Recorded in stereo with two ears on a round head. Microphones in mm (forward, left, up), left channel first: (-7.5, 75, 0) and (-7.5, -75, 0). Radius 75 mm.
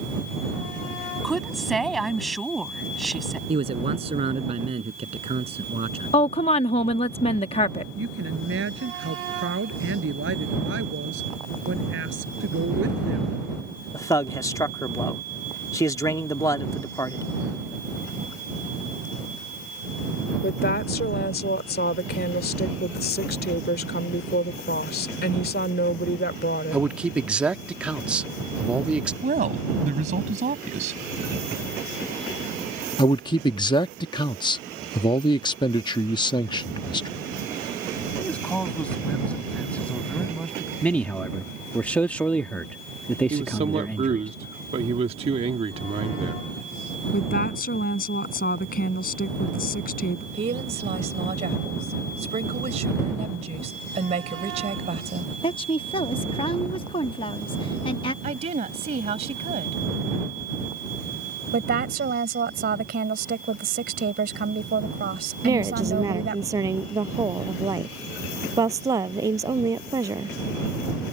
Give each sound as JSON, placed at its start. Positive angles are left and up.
{"t": 1.2, "sound": "a woman speaking", "side_deg": 0}
{"t": 3.5, "sound": "a man speaking", "side_deg": -40}
{"t": 6.1, "sound": "a woman speaking", "side_deg": 35}
{"t": 8.0, "sound": "a woman speaking", "side_deg": -85}
{"t": 13.9, "sound": "a man speaking", "side_deg": 20}
{"t": 20.4, "sound": "a woman speaking", "side_deg": 65}
{"t": 26.7, "sound": "a man speaking", "side_deg": -5}
{"t": 29.2, "sound": "a woman speaking", "side_deg": -45}
{"t": 33.0, "sound": "a man speaking", "side_deg": 25}
{"t": 38.2, "sound": "a man speaking", "side_deg": 10}
{"t": 40.8, "sound": "a man speaking", "side_deg": 10}
{"t": 43.3, "sound": "a man speaking", "side_deg": -35}
{"t": 47.1, "sound": "a woman speaking", "side_deg": 60}
{"t": 50.3, "sound": "a woman speaking", "side_deg": -40}
{"t": 55.4, "sound": "a woman speaking", "side_deg": 30}
{"t": 58.2, "sound": "a woman speaking", "side_deg": -40}
{"t": 61.5, "sound": "a woman speaking", "side_deg": -60}
{"t": 65.4, "sound": "a woman speaking", "side_deg": -20}